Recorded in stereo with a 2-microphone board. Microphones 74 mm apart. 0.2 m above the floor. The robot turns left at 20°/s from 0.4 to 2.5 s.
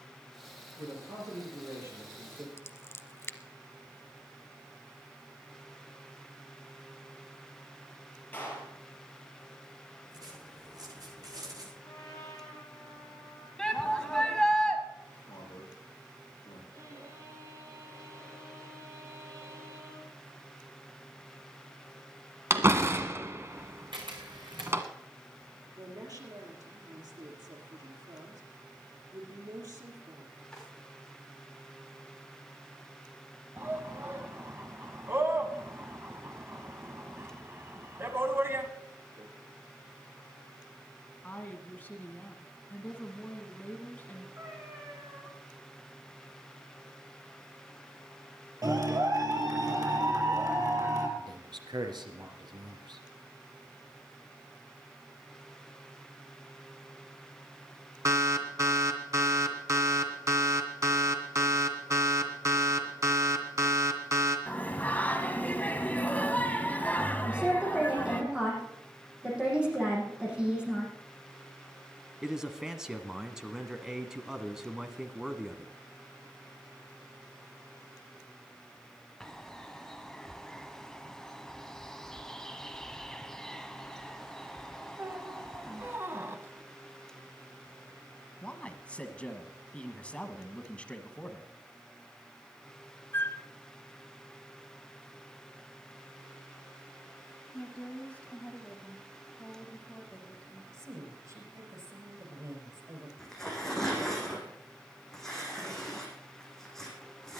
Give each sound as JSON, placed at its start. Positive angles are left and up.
{"t": 0.8, "sound": "a man speaking", "azimuth_deg": -125, "distance_m": 6.5}
{"t": 2.6, "sound": "scissors", "side_deg": 35, "distance_m": 0.9}
{"t": 8.3, "sound": "a clap", "side_deg": 25, "distance_m": 4.5}
{"t": 10.1, "sound": "footsteps", "side_deg": -55, "distance_m": 10.0}
{"t": 11.8, "sound": "a trumpet", "side_deg": 45, "distance_m": 7.5}
{"t": 13.6, "sound": "a shout", "side_deg": 10, "distance_m": 1.8}
{"t": 15.3, "sound": "a man speaking", "side_deg": 65, "distance_m": 5.5}
{"t": 16.7, "sound": "a violin", "side_deg": -35, "distance_m": 7.0}
{"t": 22.5, "sound": "a door slam", "side_deg": -35, "distance_m": 1.2}
{"t": 23.9, "sound": "a camera shutter", "side_deg": -90, "distance_m": 3.0}
{"t": 25.8, "sound": "a woman speaking", "side_deg": -60, "distance_m": 5.0}
{"t": 30.5, "sound": "a drawer", "side_deg": 10, "distance_m": 9.5}
{"t": 33.6, "sound": "a shout", "side_deg": -30, "distance_m": 1.2}
{"t": 39.2, "sound": "a microwave", "side_deg": -70, "distance_m": 7.0}
{"t": 41.2, "sound": "a woman speaking", "side_deg": 20, "distance_m": 1.5}
{"t": 44.4, "sound": "a cat meowing", "side_deg": -40, "distance_m": 4.5}
{"t": 48.6, "sound": "a clap", "side_deg": -50, "distance_m": 4.0}
{"t": 51.2, "sound": "a man speaking", "side_deg": -70, "distance_m": 3.0}
{"t": 58.0, "sound": "an alarm", "side_deg": -45, "distance_m": 2.0}
{"t": 64.5, "sound": "singing", "side_deg": 20, "distance_m": 1.6}
{"t": 67.2, "sound": "a woman speaking", "side_deg": -10, "distance_m": 8.0}
{"t": 72.2, "sound": "a man speaking", "side_deg": -5, "distance_m": 1.3}
{"t": 79.2, "sound": "a bird", "side_deg": 5, "distance_m": 1.0}
{"t": 85.0, "sound": "a squeak", "side_deg": -30, "distance_m": 0.9}
{"t": 88.4, "sound": "a man speaking", "side_deg": 15, "distance_m": 1.5}
{"t": 93.1, "sound": "a flute", "side_deg": 30, "distance_m": 0.9}
{"t": 97.5, "sound": "a woman speaking", "side_deg": 15, "distance_m": 1.4}
{"t": 100.7, "sound": "a woman speaking", "side_deg": -45, "distance_m": 4.0}
{"t": 103.2, "sound": "tearing paper", "side_deg": 5, "distance_m": 4.0}